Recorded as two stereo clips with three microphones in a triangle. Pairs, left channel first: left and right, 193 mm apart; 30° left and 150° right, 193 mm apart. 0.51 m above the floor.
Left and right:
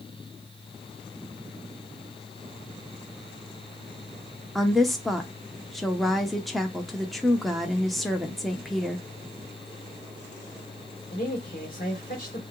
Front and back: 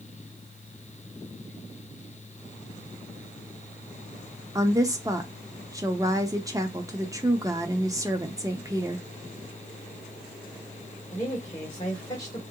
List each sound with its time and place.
4.5 s a woman speaking: 175° left, 0.8 m
11.1 s a woman speaking: 90° left, 1.5 m